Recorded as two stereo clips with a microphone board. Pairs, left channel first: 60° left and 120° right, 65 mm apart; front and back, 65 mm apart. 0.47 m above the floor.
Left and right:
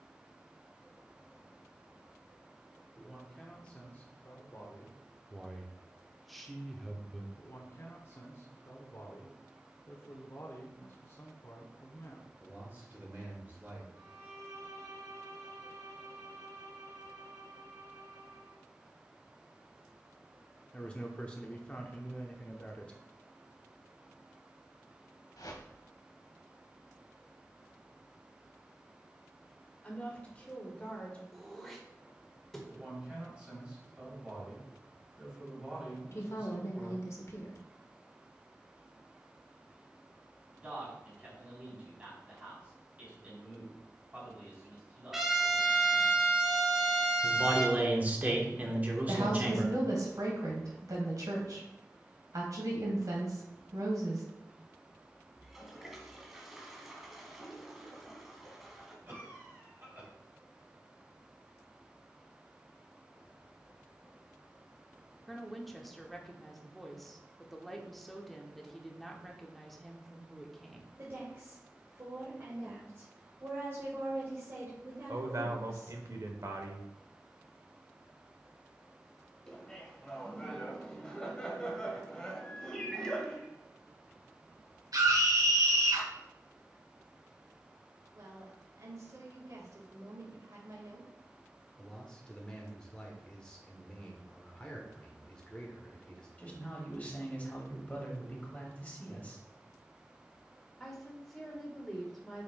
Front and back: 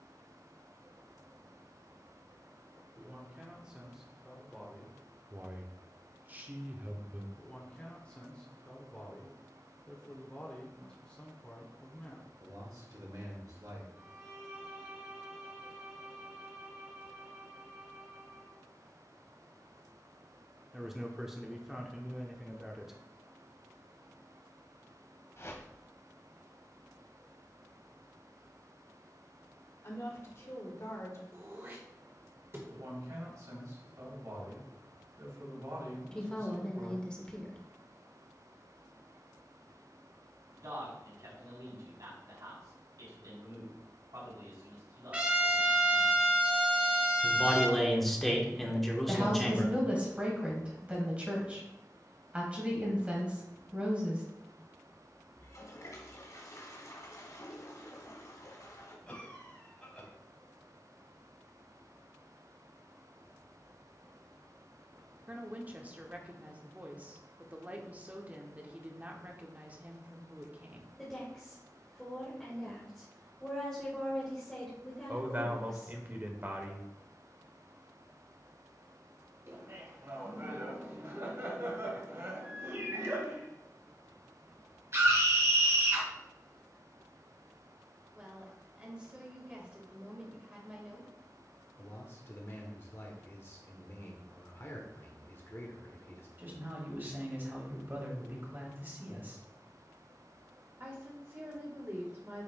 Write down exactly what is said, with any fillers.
One cannot sense without a body. Why? She have been. One cannot sense without a body. Therefore the body must be some part of man. Belongs to the man whose life. There was no person to be found who knew anything about it. Enough to kill the guards. One cannot sense without a body. Therefore the body. He followed and then he disappeared. Dog and kept in a lean-to back of the house. It had been removed, probably as soon as he left. His body lay in state in the Jerusalem chamber. The house was no less fragrant than the church. After the incense, roses. Colonel Winchester recognized the voice, but the light was so dim that he did not recognize him from whom it came. The decks, fore and aft, were, as we've already said, without O thou ropes. Most impudent body. Well, and so you guessed at the moment you had my note? Belongs to the man whose life is in the main, or a higher plane, is greater if he does. Just now you were saying as how your brother would be glad to see us. I sincerely believed my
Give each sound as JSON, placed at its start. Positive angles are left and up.
{"t": 3.0, "sound": "a man speaking", "azimuth_deg": 160, "distance_m": 1.2}
{"t": 5.3, "sound": "a man speaking", "azimuth_deg": 150, "distance_m": 0.8}
{"t": 7.4, "sound": "a man speaking", "azimuth_deg": 65, "distance_m": 1.1}
{"t": 12.4, "sound": "a man speaking", "azimuth_deg": 180, "distance_m": 4.0}
{"t": 13.9, "sound": "a violin", "azimuth_deg": -110, "distance_m": 2.5}
{"t": 20.7, "sound": "a man speaking", "azimuth_deg": 105, "distance_m": 0.8}
{"t": 25.4, "sound": "a whoosh", "azimuth_deg": 45, "distance_m": 0.9}
{"t": 29.8, "sound": "a woman speaking", "azimuth_deg": -5, "distance_m": 1.8}
{"t": 31.3, "sound": "throat clearing", "azimuth_deg": 145, "distance_m": 1.7}
{"t": 32.7, "sound": "a man speaking", "azimuth_deg": 165, "distance_m": 3.5}
{"t": 36.1, "sound": "a woman speaking", "azimuth_deg": 70, "distance_m": 1.3}
{"t": 40.5, "sound": "a man speaking", "azimuth_deg": 170, "distance_m": 4.0}
{"t": 45.1, "sound": "a trumpet", "azimuth_deg": 165, "distance_m": 1.3}
{"t": 47.2, "sound": "a man speaking", "azimuth_deg": -85, "distance_m": 1.3}
{"t": 49.1, "sound": "a woman speaking", "azimuth_deg": -110, "distance_m": 2.5}
{"t": 55.4, "sound": "a toilet flushing", "azimuth_deg": -35, "distance_m": 1.4}
{"t": 59.1, "sound": "a cough", "azimuth_deg": -75, "distance_m": 3.5}
{"t": 65.3, "sound": "a woman speaking", "azimuth_deg": 145, "distance_m": 0.9}
{"t": 71.0, "sound": "a woman speaking", "azimuth_deg": -80, "distance_m": 1.5}
{"t": 75.1, "sound": "a man speaking", "azimuth_deg": -125, "distance_m": 1.2}
{"t": 79.5, "sound": "laughter", "azimuth_deg": 140, "distance_m": 1.8}
{"t": 82.4, "sound": "a bird", "azimuth_deg": 145, "distance_m": 2.5}
{"t": 84.9, "sound": "a scream", "azimuth_deg": -135, "distance_m": 2.5}
{"t": 88.2, "sound": "a woman speaking", "azimuth_deg": -110, "distance_m": 2.0}
{"t": 91.8, "sound": "a man speaking", "azimuth_deg": -10, "distance_m": 1.2}
{"t": 96.4, "sound": "a man speaking", "azimuth_deg": 125, "distance_m": 2.5}
{"t": 100.8, "sound": "a woman speaking", "azimuth_deg": 145, "distance_m": 1.6}